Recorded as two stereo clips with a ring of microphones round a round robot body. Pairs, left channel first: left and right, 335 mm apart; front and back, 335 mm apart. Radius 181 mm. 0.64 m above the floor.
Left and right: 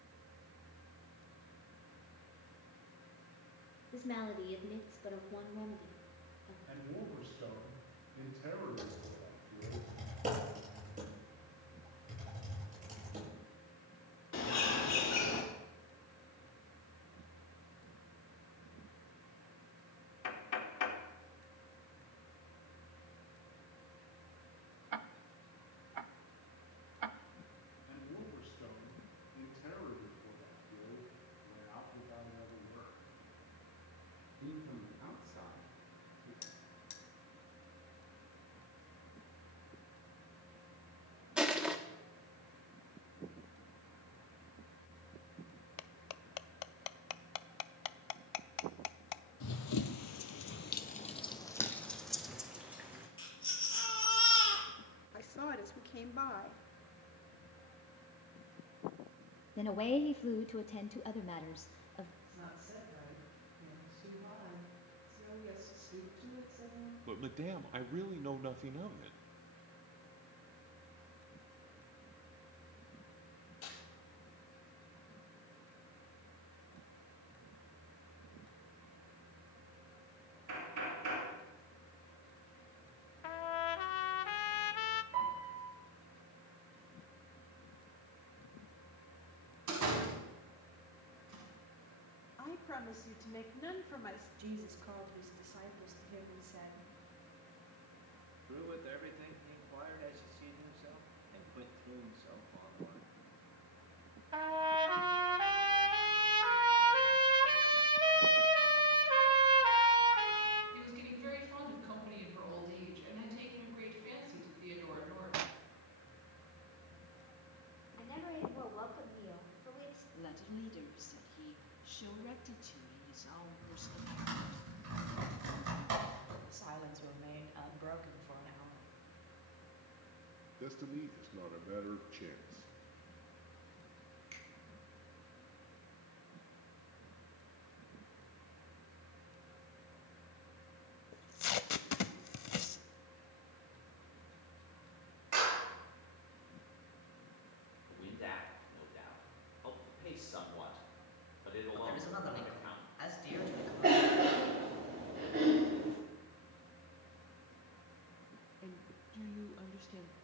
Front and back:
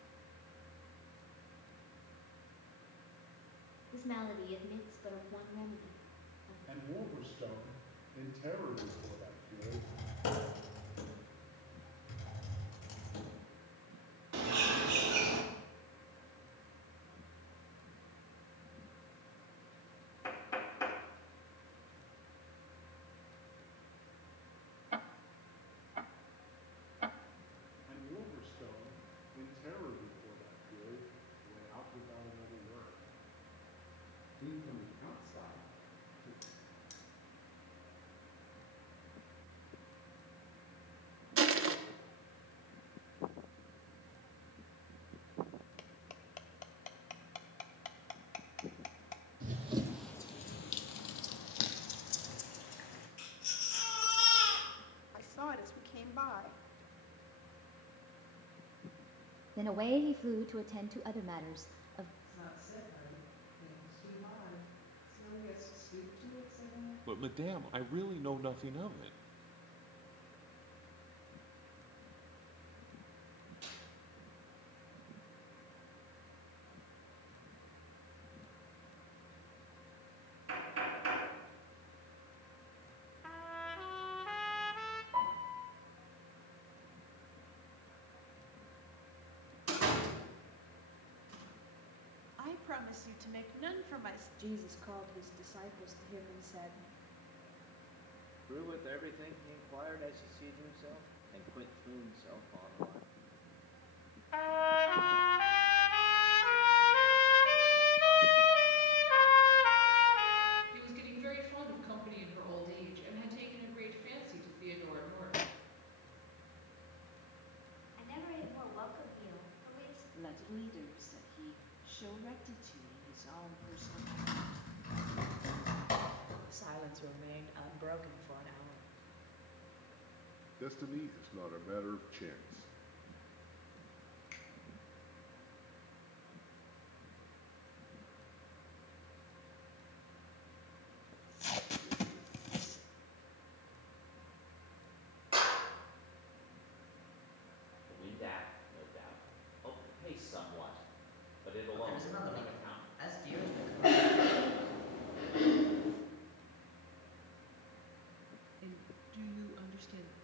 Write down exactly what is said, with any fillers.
This malady admits but of one remedy. And Wolverstone in terror is what I feel. And Wolverstone in terror is what I feel. Went out without another word. Seen from the outside. I saw it as we came by. Then away he flew to attend to other matters of... It's not set right. Camp's too high. Silly has to stoop to it somehow. But madame, I really know nothing of it. I promise you to make none for my... Jesus called his disciples to him and said, through with everything, he inquired as he seated himself, and Quint threw himself on the line. He was getting very fond of company in her old age, and had taken a great fancy to Theodora North. I never ate a more welcome meal, for which... Let a leader, said he, show rectitude in his own personal... Silence remained unbroken for an hour. Destiny is not a matter of chance. We'll win back, no doubt. Oh, the pace somewhat. But it alone will not leave a count. As dear as the coin. And do you understand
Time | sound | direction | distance
3.9 | a woman speaking | 35° left | 1.6 m
6.7 | a man speaking | 115° right | 3 m
8.8 | typing on a keyboard | 25° right | 8.5 m
14.3 | a bird | 140° left | 2.5 m
20.2 | knocking | 80° left | 1.8 m
24.9 | ticking | 110° right | 0.6 m
27.9 | a man speaking | 90° left | 2 m
34.4 | a man speaking | 55° right | 10 m
36.4 | a bell | 70° left | 1.8 m
41.4 | crushing | 175° right | 1.0 m
45.8 | cutlery clinking | 70° left | 0.5 m
49.4 | running footsteps | 120° left | 1.1 m
53.2 | a baby crying | 15° left | 5.5 m
55.1 | a woman speaking | 30° left | 1.1 m
59.6 | a woman speaking | 120° left | 0.5 m
62.2 | a woman speaking | 35° right | 4.5 m
67.1 | a man speaking | 125° right | 0.6 m
73.6 | tearing paper | 120° left | 4.5 m
80.5 | knocking | 135° right | 8.5 m
83.2 | a trumpet | 90° left | 0.6 m
85.1 | a piano | 105° right | 10 m
89.7 | a door slam | 135° right | 4.5 m
92.4 | a woman speaking | 170° left | 1.2 m
94.4 | a woman speaking | 105° right | 1.5 m
98.5 | a man speaking | 105° right | 1.2 m
104.3 | a trumpet | 15° right | 1.5 m
110.7 | a woman speaking | 125° right | 6 m
115.3 | knocking | 65° right | 0.7 m
118.0 | a woman speaking | 15° left | 5.5 m
120.1 | a woman speaking | 80° left | 1.4 m
123.6 | typing on a keyboard | 65° right | 8 m
126.4 | a woman speaking | 125° right | 2 m
130.6 | a man speaking | 105° right | 0.8 m
134.3 | a finger snap | 20° right | 5.5 m
141.1 | tape being pulled | 70° left | 0.6 m
145.3 | a clap | 105° right | 6 m
147.9 | a man speaking | 75° left | 2 m
151.8 | a man speaking | 60° left | 6.5 m
153.3 | a cough | 30° right | 3.5 m
158.6 | a woman speaking | 165° left | 0.9 m